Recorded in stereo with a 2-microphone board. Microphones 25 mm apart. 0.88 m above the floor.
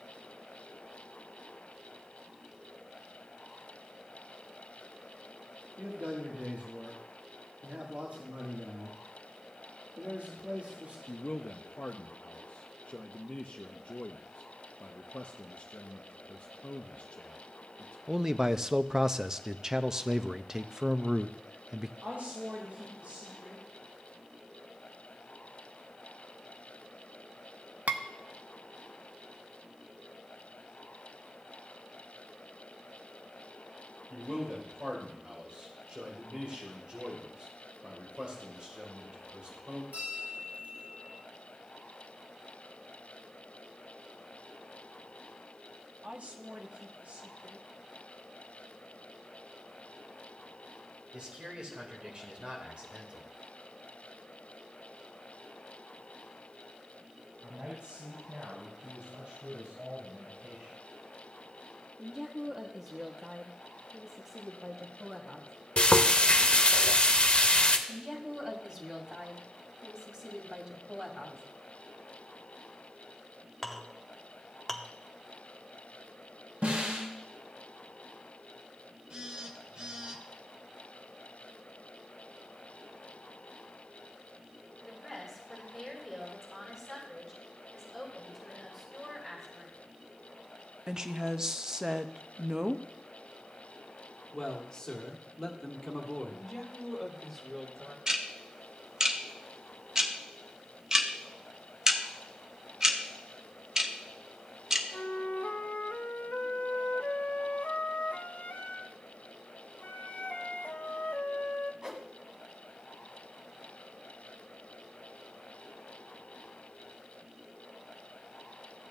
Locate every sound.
5.8 s a man speaking: 70° right (ahead or behind), 2 m
11.1 s a man speaking: 60° left (ahead or behind), 0.6 m
18.1 s a man speaking: 25° right (ahead or behind), 0.5 m
22.0 s a woman speaking: 80° right, 3 m
27.9 s dishes clattering: 75° right (ahead or behind), 0.6 m
34.1 s a man speaking: 40° right (ahead or behind), 4.5 m
39.9 s a bell: 85° right, 7 m
46.0 s a woman speaking: 65° right (ahead or behind), 1.6 m
51.1 s a man speaking: 40° right (ahead or behind), 3 m
57.4 s a man speaking: 70° right (ahead or behind), 4 m
62.0 s a woman speaking: 25° right (ahead or behind), 1.3 m
65.8 s frying: 50° left (ahead or behind), 0.8 m
67.9 s a woman speaking: 30° right (ahead or behind), 2 m
73.6 s a clink: 5° left (ahead or behind), 0.8 m
76.6 s a snare drum: 70° right (ahead or behind), 2.5 m
79.1 s a phone buzzing: 35° right (ahead or behind), 1.1 m
84.8 s a woman speaking: 10° right (ahead or behind), 6 m
90.9 s a woman speaking: 25° right (ahead or behind), 0.7 m
94.3 s a man speaking: 25° left (ahead or behind), 1.7 m
96.3 s a woman speaking: centre (ahead or behind), 2.5 m
98.1 s ticking: 25° right (ahead or behind), 0.9 m
104.9 s a flute: 75° left (ahead or behind), 0.6 m
111.8 s a whoosh: 25° right (ahead or behind), 1.6 m